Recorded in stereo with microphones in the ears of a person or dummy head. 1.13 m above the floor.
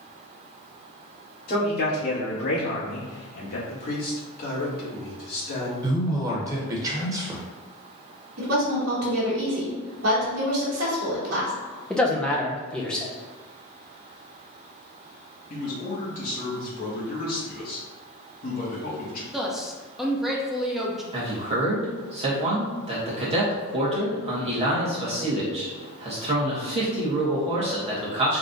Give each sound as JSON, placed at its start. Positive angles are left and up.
{"t": 1.5, "sound": "a man speaking", "side_deg": 50, "distance_m": 1.9}
{"t": 3.7, "sound": "a man speaking", "side_deg": 45, "distance_m": 1.7}
{"t": 5.8, "sound": "a man speaking", "side_deg": -20, "distance_m": 0.9}
{"t": 8.4, "sound": "a woman speaking", "side_deg": -65, "distance_m": 1.4}
{"t": 11.9, "sound": "a man speaking", "side_deg": 5, "distance_m": 0.6}
{"t": 15.5, "sound": "a man speaking", "side_deg": 45, "distance_m": 1.3}
{"t": 19.3, "sound": "a woman speaking", "side_deg": -5, "distance_m": 0.5}
{"t": 21.1, "sound": "a man speaking", "side_deg": -30, "distance_m": 1.5}